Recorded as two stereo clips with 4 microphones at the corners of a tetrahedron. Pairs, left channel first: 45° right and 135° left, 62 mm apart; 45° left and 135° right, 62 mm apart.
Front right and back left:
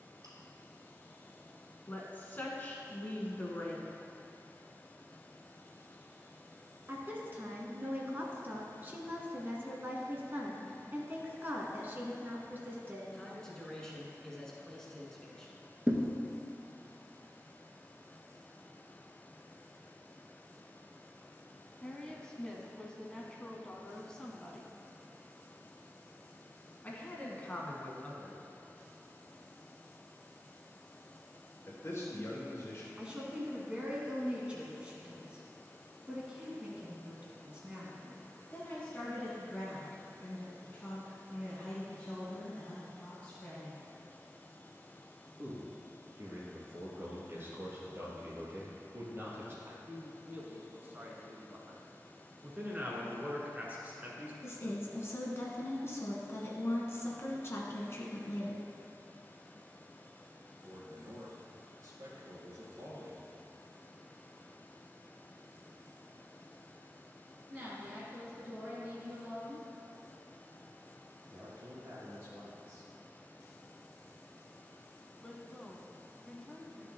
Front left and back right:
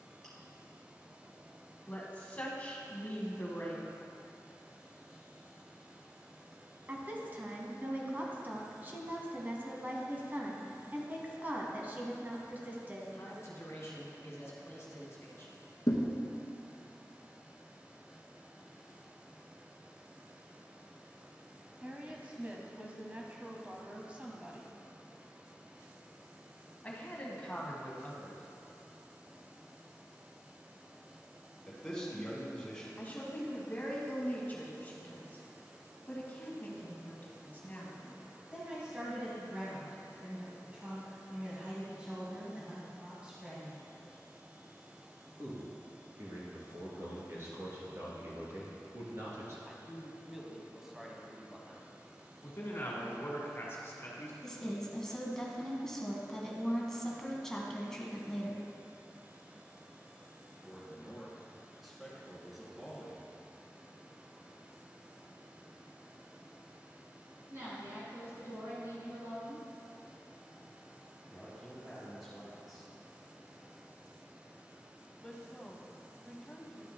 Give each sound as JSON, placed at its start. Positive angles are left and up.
{"t": 0.2, "sound": "chewing", "azimuth_deg": 130, "distance_m": 2.5}
{"t": 1.9, "sound": "a woman speaking", "azimuth_deg": -5, "distance_m": 1.3}
{"t": 6.9, "sound": "a woman speaking", "azimuth_deg": 175, "distance_m": 1.3}
{"t": 13.1, "sound": "a man speaking", "azimuth_deg": 30, "distance_m": 1.8}
{"t": 15.9, "sound": "a thud", "azimuth_deg": 65, "distance_m": 0.9}
{"t": 21.8, "sound": "a woman speaking", "azimuth_deg": -100, "distance_m": 1.0}
{"t": 26.8, "sound": "a man speaking", "azimuth_deg": -5, "distance_m": 1.3}
{"t": 31.6, "sound": "a man speaking", "azimuth_deg": -30, "distance_m": 2.0}
{"t": 33.0, "sound": "a woman speaking", "azimuth_deg": 80, "distance_m": 1.5}
{"t": 38.5, "sound": "a woman speaking", "azimuth_deg": -85, "distance_m": 1.7}
{"t": 45.4, "sound": "a man speaking", "azimuth_deg": 180, "distance_m": 2.5}
{"t": 49.6, "sound": "a man speaking", "azimuth_deg": 145, "distance_m": 1.2}
{"t": 52.4, "sound": "a man speaking", "azimuth_deg": 80, "distance_m": 1.8}
{"t": 54.4, "sound": "a woman speaking", "azimuth_deg": -35, "distance_m": 1.3}
{"t": 60.6, "sound": "a man speaking", "azimuth_deg": 140, "distance_m": 2.0}
{"t": 67.5, "sound": "a woman speaking", "azimuth_deg": -165, "distance_m": 2.5}
{"t": 71.3, "sound": "a man speaking", "azimuth_deg": 140, "distance_m": 1.6}
{"t": 75.2, "sound": "a woman speaking", "azimuth_deg": 0, "distance_m": 1.0}